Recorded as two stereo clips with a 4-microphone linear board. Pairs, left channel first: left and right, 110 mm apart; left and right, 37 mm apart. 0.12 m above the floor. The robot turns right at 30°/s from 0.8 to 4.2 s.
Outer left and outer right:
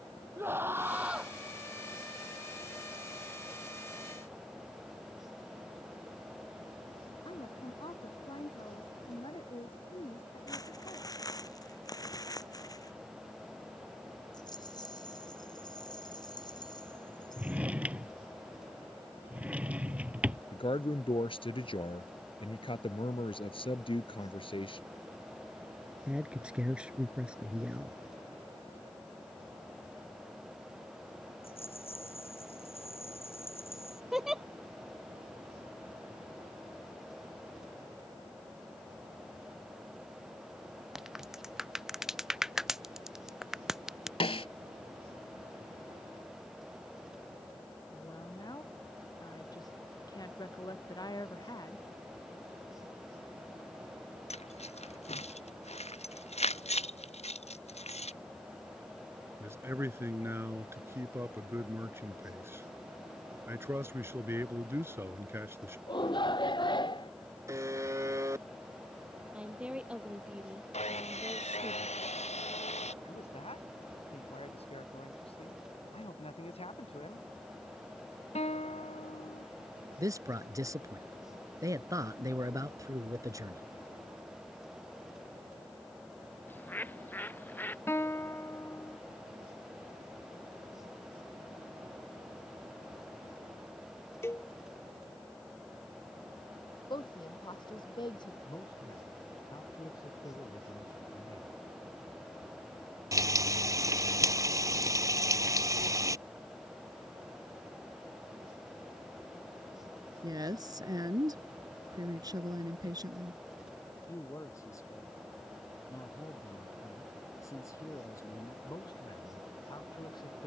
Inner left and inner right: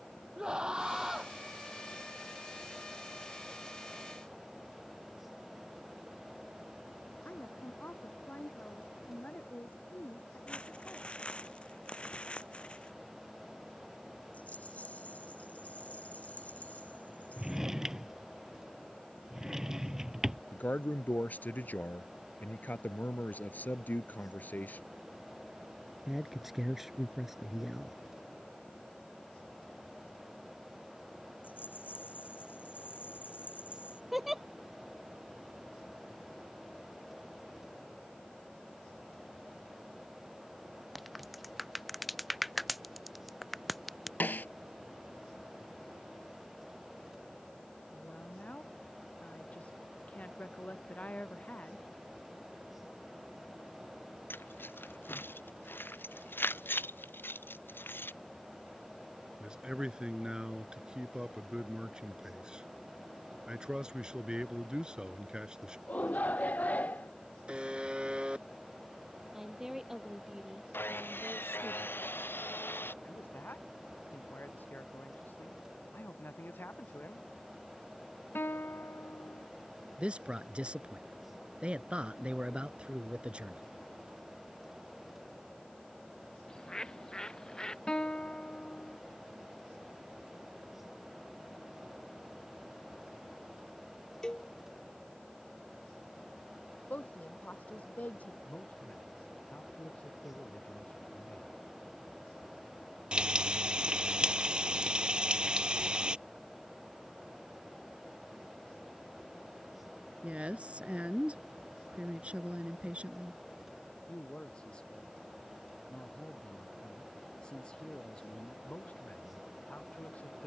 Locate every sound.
0.4 s a scream: 20° right (ahead or behind); by 1.4 s 5° right (ahead or behind)
7.2 s a woman speaking: 50° left (ahead or behind)
10.5 s crumpling: 35° left (ahead or behind)
14.3 s a rattle: 40° left (ahead or behind)
17.4 s a drawer: 15° right (ahead or behind)
20.5 s a man speaking: 55° left (ahead or behind)
26.1 s a man speaking: 10° right (ahead or behind)
31.4 s a rattle: 60° left (ahead or behind)
34.1 s a giggle: 5° right (ahead or behind)
41.0 s a crack: 5° right (ahead or behind)
44.2 s a snare drum: 60° left (ahead or behind)
47.9 s a woman speaking: 35° left (ahead or behind)
54.3 s keys jangling: 75° left (ahead or behind)
59.4 s a man speaking: 25° right (ahead or behind)
65.9 s a shout: 45° left (ahead or behind)
67.5 s a buzzer: 30° right (ahead or behind)
69.3 s a woman speaking: 10° right (ahead or behind)
70.7 s sawing: 85° left
73.0 s a man speaking: 65° left (ahead or behind)
78.3 s a guitar: 75° left (ahead or behind)
80.0 s a man speaking: 30° right (ahead or behind)
86.5 s a bird: 20° left (ahead or behind)
87.9 s a guitar: 25° left (ahead or behind)
94.2 s a cowbell: 25° left (ahead or behind)
96.9 s a woman speaking: 45° left (ahead or behind)
98.5 s a man speaking: 35° left (ahead or behind)
103.1 s frying: 30° right (ahead or behind)
110.2 s a woman speaking: 35° right (ahead or behind)
114.1 s a man speaking: 30° left (ahead or behind)
118.6 s a man speaking: 40° left (ahead or behind)